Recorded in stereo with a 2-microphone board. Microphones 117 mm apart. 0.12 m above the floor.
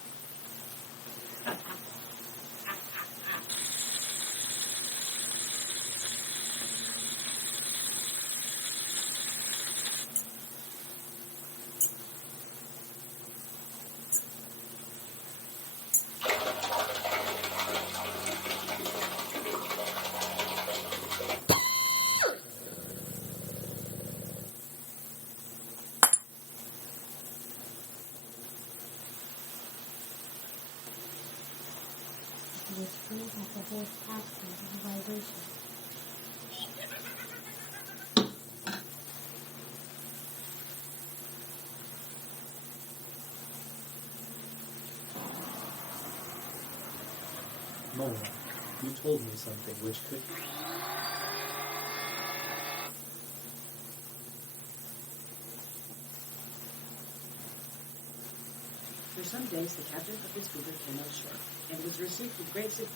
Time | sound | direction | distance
1.3 | laughter | 25° left (ahead or behind) | 1.4 m
3.5 | frying | 15° right (ahead or behind) | 1.1 m
10.2 | hammering | 15° right (ahead or behind) | 2 m
16.2 | a splash | 5° right (ahead or behind) | 1.0 m
21.5 | a drill | 50° left (ahead or behind) | 0.7 m
26.0 | breaking glass | 20° right (ahead or behind) | 0.6 m
32.5 | a woman speaking | centre (ahead or behind) | 1.2 m
36.5 | laughter | 5° left (ahead or behind) | 3.5 m
38.2 | a thud | 10° right (ahead or behind) | 0.8 m
45.1 | footsteps | 50° right (ahead or behind) | 0.5 m
47.9 | a man speaking | 5° left (ahead or behind) | 1.3 m
50.3 | a blender | 10° right (ahead or behind) | 1.2 m
59.1 | a man speaking | 5° right (ahead or behind) | 2.0 m